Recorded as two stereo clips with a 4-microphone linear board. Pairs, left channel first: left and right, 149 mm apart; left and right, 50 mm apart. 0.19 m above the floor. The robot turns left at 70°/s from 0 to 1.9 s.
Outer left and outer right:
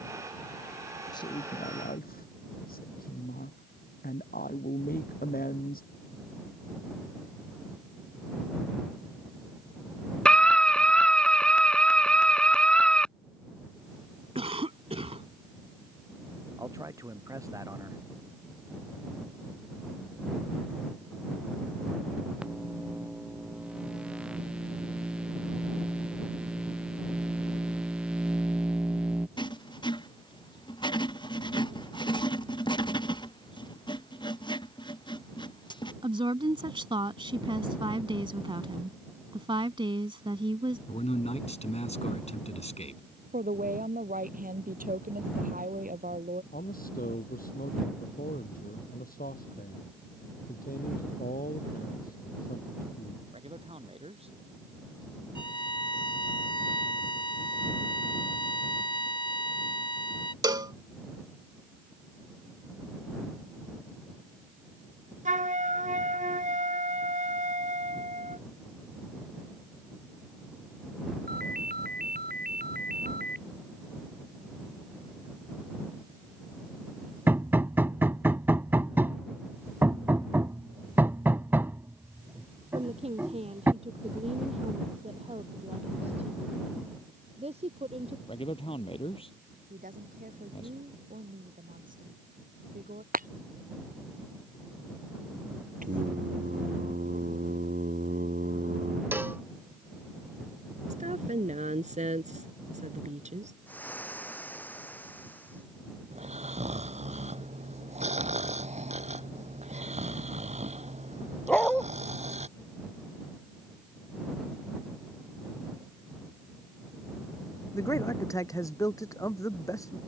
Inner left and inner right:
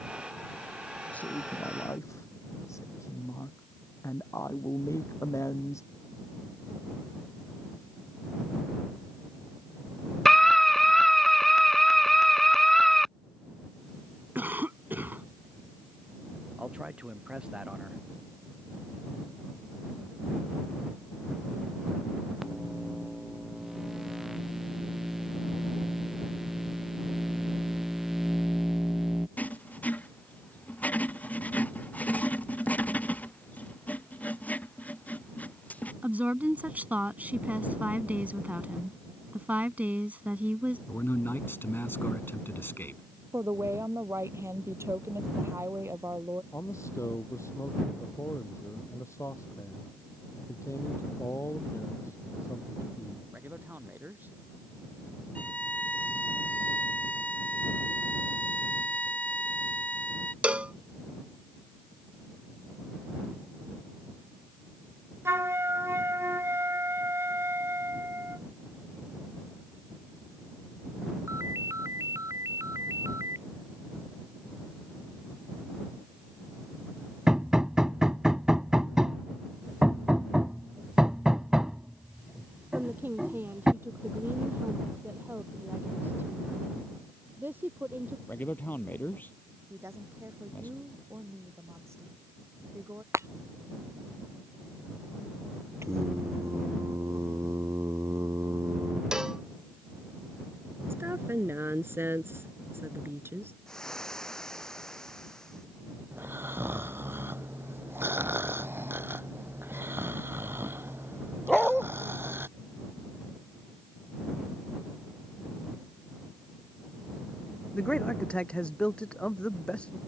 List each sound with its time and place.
1.1 s a woman speaking: 155° left; by 5.8 s 100° left
10.2 s a scream: 5° left (ahead or behind)
14.3 s a cough: 40° right (ahead or behind)
16.6 s a man speaking: 20° right (ahead or behind)
22.4 s a microwave: 5° right (ahead or behind)
29.4 s writing: 30° left (ahead or behind)
36.0 s a woman speaking: 35° right (ahead or behind)
40.9 s a man speaking: 45° left (ahead or behind)
43.3 s a woman speaking: 65° right (ahead or behind)
46.5 s a man speaking: 70° left (ahead or behind)
53.3 s a man speaking: 40° right (ahead or behind)
55.4 s a violin: 30° left (ahead or behind)
60.4 s a cowbell: 25° right (ahead or behind)
65.2 s a flute: 55° right (ahead or behind)
71.3 s a ringtone: 85° right
77.3 s hammering: 15° right (ahead or behind)
82.7 s a woman speaking: 45° right (ahead or behind)
88.3 s a man speaking: 40° left (ahead or behind)
89.7 s a woman speaking: 60° right (ahead or behind)
93.1 s breaking glass: 70° right (ahead or behind)
95.8 s singing: 65° right (ahead or behind)
99.1 s a cowbell: 15° right (ahead or behind)
100.9 s a woman speaking: 50° right (ahead or behind)
103.7 s frying: 10° left (ahead or behind)
106.1 s snoring: 50° right (ahead or behind)
111.5 s a dog barking: 5° left (ahead or behind)
117.7 s a man speaking: 20° left (ahead or behind)